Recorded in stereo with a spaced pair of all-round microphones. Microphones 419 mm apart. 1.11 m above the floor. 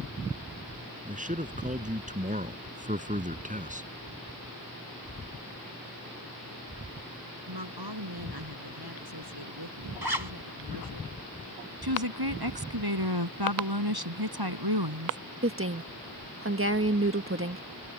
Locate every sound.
1.1 s a man speaking: 20° right (ahead or behind)
7.5 s a woman speaking: 70° right (ahead or behind)
10.0 s a zipper: 65° right (ahead or behind)
11.8 s a woman speaking: 70° right (ahead or behind)
15.4 s a woman speaking: 35° right (ahead or behind)